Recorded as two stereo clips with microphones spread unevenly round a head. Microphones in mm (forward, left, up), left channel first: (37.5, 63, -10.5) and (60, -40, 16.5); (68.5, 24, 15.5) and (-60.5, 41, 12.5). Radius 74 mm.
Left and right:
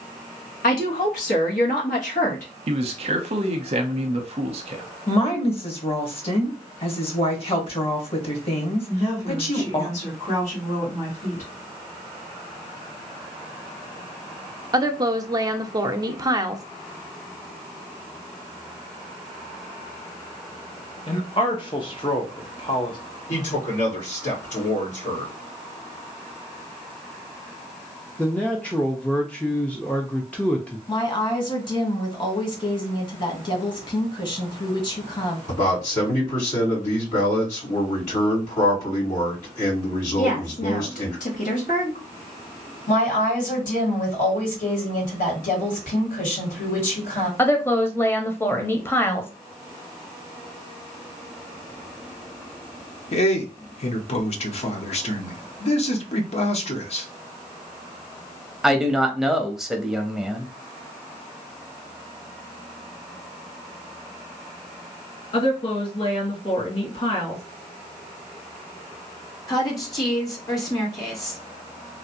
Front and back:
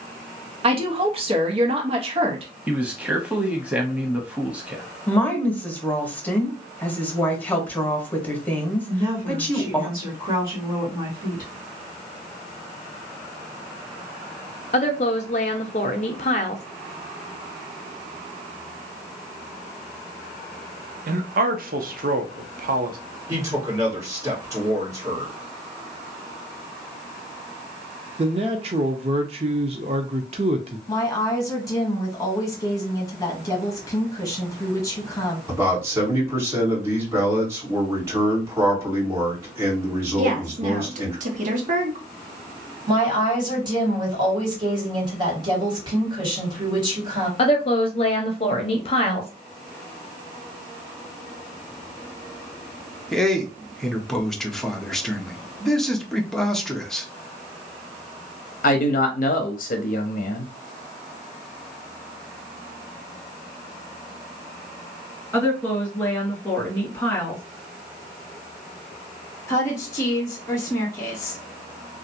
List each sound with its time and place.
0.6 s a woman speaking: 130° left, 1.1 m
2.7 s a man speaking: 105° right, 0.6 m
5.1 s a woman speaking: 70° left, 1.5 m
8.9 s a woman speaking: 120° left, 1.9 m
14.7 s a woman speaking: 45° right, 0.5 m
21.1 s a man speaking: 160° left, 0.7 m
23.3 s a man speaking: 105° left, 2 m
28.2 s a man speaking: 165° right, 0.5 m
30.9 s a woman speaking: 55° left, 1.4 m
35.5 s a man speaking: 105° left, 2.5 m
40.2 s a woman speaking: 145° left, 1.1 m
42.9 s a woman speaking: 115° left, 2.5 m
47.4 s a woman speaking: 30° left, 0.8 m
53.1 s a man speaking: 80° left, 0.9 m
58.6 s a man speaking: 10° left, 0.7 m
65.3 s a woman speaking: 70° left, 2.5 m
69.5 s a woman speaking: 45° left, 0.8 m